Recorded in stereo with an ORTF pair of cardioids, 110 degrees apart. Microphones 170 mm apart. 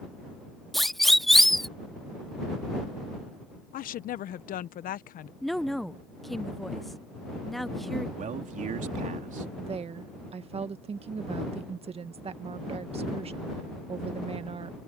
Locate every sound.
0.7 s a siren: straight ahead
3.7 s a woman speaking: 55° left
5.4 s a woman speaking: straight ahead
8.2 s a man speaking: 50° right
9.6 s a woman speaking: 35° right